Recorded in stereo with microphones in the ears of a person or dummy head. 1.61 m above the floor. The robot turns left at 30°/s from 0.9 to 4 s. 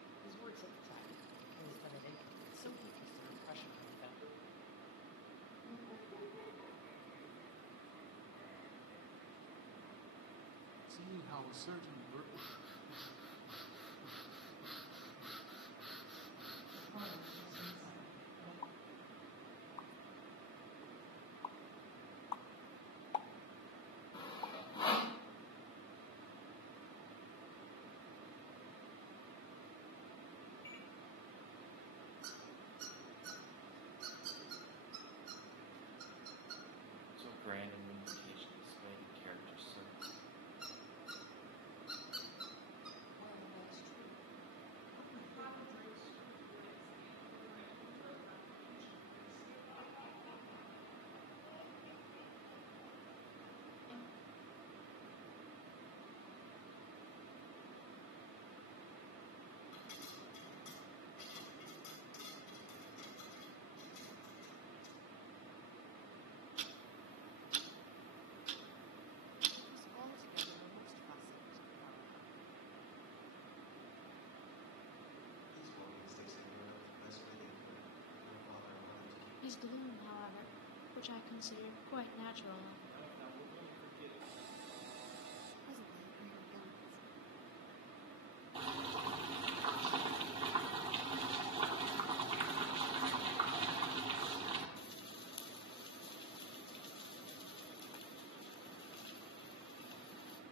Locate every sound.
0.2 s a man speaking: 155° left, 1.3 m; by 4.1 s 60° left, 1.3 m
4.2 s a cowbell: 45° right (ahead or behind), 2.5 m
5.6 s laughter: centre (ahead or behind), 5.5 m
10.9 s a man speaking: 75° right (ahead or behind), 1.3 m
12.3 s breathing: centre (ahead or behind), 1.4 m
16.7 s a woman speaking: 30° right (ahead or behind), 2.5 m
18.6 s a pop: 25° left (ahead or behind), 0.7 m
24.1 s sawing: 25° left (ahead or behind), 2.0 m
30.6 s a microwave: 15° left (ahead or behind), 1.9 m
32.2 s a squeak: 70° right (ahead or behind), 3.5 m
37.2 s a man speaking: 35° right (ahead or behind), 1.8 m
40.0 s a squeak: centre (ahead or behind), 1.1 m
43.1 s a woman speaking: 70° left (ahead or behind), 3 m
45.1 s a woman speaking: 60° right (ahead or behind), 8.5 m
49.7 s laughter: 30° left (ahead or behind), 6 m
53.9 s a snare drum: 5° left (ahead or behind), 2 m
59.7 s a pop: 65° left (ahead or behind), 9 m
66.6 s ticking: 35° right (ahead or behind), 0.6 m
69.6 s a woman speaking: 65° right (ahead or behind), 0.8 m
75.5 s a man speaking: 75° left (ahead or behind), 7.5 m
79.4 s a woman speaking: 70° left (ahead or behind), 1.0 m
82.9 s a man speaking: 50° right (ahead or behind), 1.8 m
84.2 s a camera shutter: 50° right (ahead or behind), 1.5 m
85.6 s a woman speaking: 60° right (ahead or behind), 0.9 m
88.5 s boiling: 30° right (ahead or behind), 2.5 m
94.8 s frying: 25° left (ahead or behind), 0.9 m